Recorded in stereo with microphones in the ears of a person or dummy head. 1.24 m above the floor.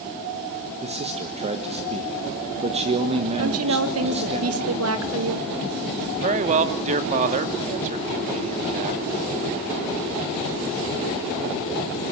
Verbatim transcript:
His sister tried to speak, but she only managed to... Don't you know things are beastly black for you? Very well, dear father, answered the obedient lad.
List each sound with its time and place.
0.8 s a man speaking: 30° right (ahead or behind), 1.5 m
3.4 s a woman speaking: 75° right (ahead or behind), 1.7 m
6.2 s a man speaking: 40° right (ahead or behind), 2 m